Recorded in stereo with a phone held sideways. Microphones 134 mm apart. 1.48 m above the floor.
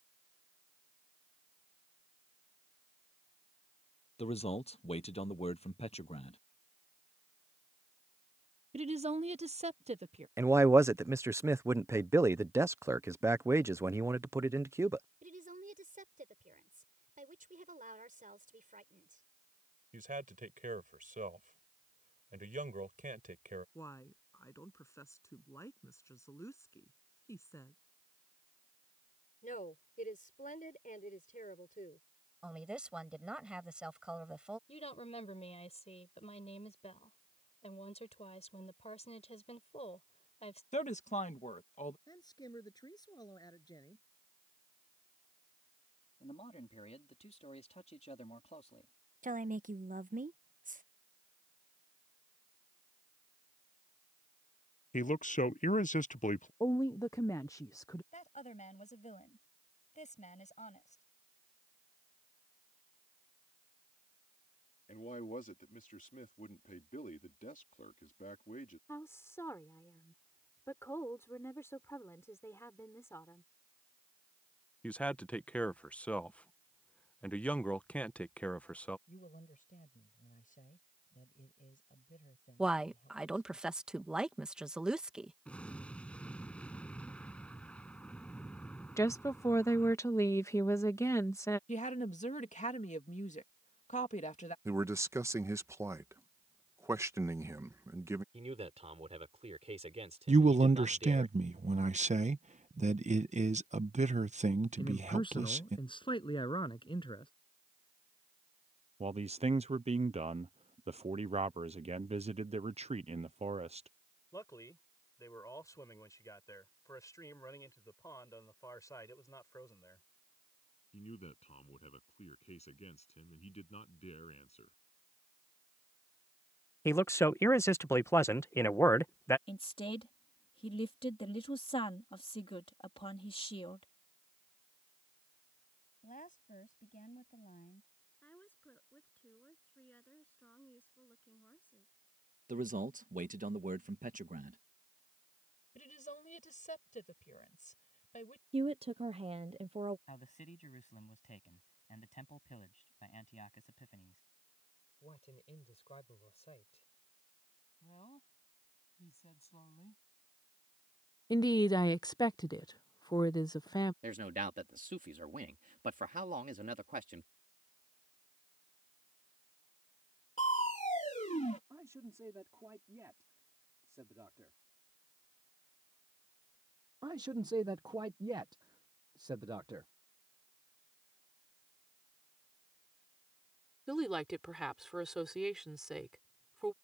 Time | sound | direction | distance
4.2 | a man speaking | 50° left (ahead or behind) | ?
8.7 | a woman speaking | 55° right (ahead or behind) | ?
10.4 | a man speaking | 20° right (ahead or behind) | ?
15.2 | a woman speaking | 85° right | ?
19.9 | a man speaking | 85° right | ?
23.8 | a woman speaking | 20° left (ahead or behind) | ?
29.4 | a woman speaking | 85° left | ?
32.4 | a woman speaking | 5° right (ahead or behind) | ?
34.7 | a woman speaking | 50° left (ahead or behind) | ?
40.7 | a woman speaking | 60° left (ahead or behind) | ?
42.1 | a man speaking | 30° left (ahead or behind) | ?
46.2 | a man speaking | 55° left (ahead or behind) | ?
49.2 | a woman speaking | 80° right | ?
54.9 | a man speaking | 70° left (ahead or behind) | ?
56.6 | a woman speaking | 25° left (ahead or behind) | ?
58.1 | a woman speaking | 60° left (ahead or behind) | ?
64.9 | a man speaking | 80° left | ?
68.9 | a woman speaking | 20° left (ahead or behind) | ?
74.8 | a man speaking | 10° left (ahead or behind) | ?
79.1 | a man speaking | 85° left | ?
82.6 | a woman speaking | 5° right (ahead or behind) | ?
85.5 | an explosion | 10° left (ahead or behind) | ?
89.0 | a woman speaking | 20° left (ahead or behind) | ?
91.7 | a woman speaking | 65° left (ahead or behind) | ?
94.7 | a man speaking | 20° right (ahead or behind) | ?
98.3 | a man speaking | 50° right (ahead or behind) | ?
100.3 | a man speaking | 60° right (ahead or behind) | ?
104.8 | a man speaking | 40° left (ahead or behind) | ?
109.0 | a man speaking | 50° right (ahead or behind) | ?
114.3 | a man speaking | 25° left (ahead or behind) | ?
120.9 | a man speaking | 55° left (ahead or behind) | ?
126.8 | a man speaking | 20° left (ahead or behind) | ?
129.5 | a woman speaking | 45° left (ahead or behind) | ?
136.0 | a woman speaking | 80° left | ?
138.2 | a woman speaking | 10° left (ahead or behind) | ?
142.5 | a man speaking | 80° right | ?
145.8 | a woman speaking | 70° left (ahead or behind) | ?
148.5 | a woman speaking | 50° right (ahead or behind) | ?
150.1 | a man speaking | 65° left (ahead or behind) | ?
155.0 | a man speaking | 50° left (ahead or behind) | ?
157.8 | a woman speaking | 50° left (ahead or behind) | ?
161.3 | a woman speaking | 30° left (ahead or behind) | ?
164.0 | a man speaking | 80° right | ?
170.4 | crushing | 65° left (ahead or behind) | ?
171.7 | a man speaking | 20° right (ahead or behind) | ?
177.0 | a man speaking | 30° right (ahead or behind) | ?
183.9 | a woman speaking | 5° right (ahead or behind) | ?